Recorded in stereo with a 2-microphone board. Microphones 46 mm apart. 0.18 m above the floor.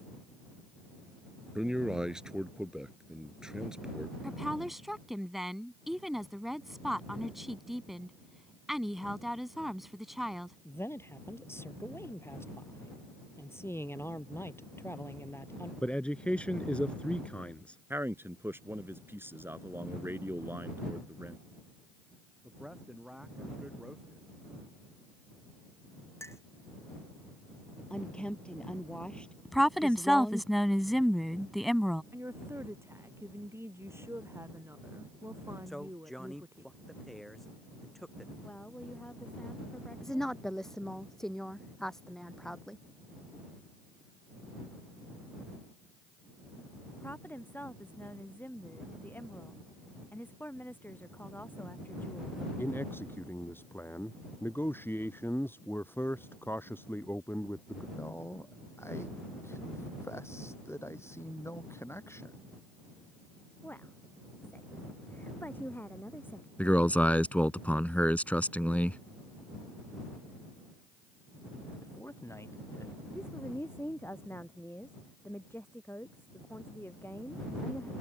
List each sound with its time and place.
1.6 s a man speaking: 15° right (ahead or behind)
4.2 s a woman speaking: 5° right (ahead or behind)
10.7 s a man speaking: 65° left (ahead or behind)
15.8 s a man speaking: 25° left (ahead or behind)
17.9 s a man speaking: 55° right (ahead or behind)
22.4 s a man speaking: 10° right (ahead or behind)
26.2 s a clink: 80° left
27.9 s a woman speaking: 20° left (ahead or behind)
29.4 s a woman speaking: centre (ahead or behind)
32.1 s a woman speaking: 70° right (ahead or behind)
35.7 s a man speaking: 5° left (ahead or behind)
38.4 s a woman speaking: 25° left (ahead or behind)
40.0 s a woman speaking: 10° left (ahead or behind)
46.9 s a woman speaking: 45° left (ahead or behind)
52.6 s a man speaking: 55° left (ahead or behind)
58.0 s a man speaking: 75° left (ahead or behind)
63.6 s a woman speaking: 45° left (ahead or behind)
66.6 s a man speaking: 30° left (ahead or behind)
71.8 s a man speaking: 80° left
73.1 s a woman speaking: 55° left (ahead or behind)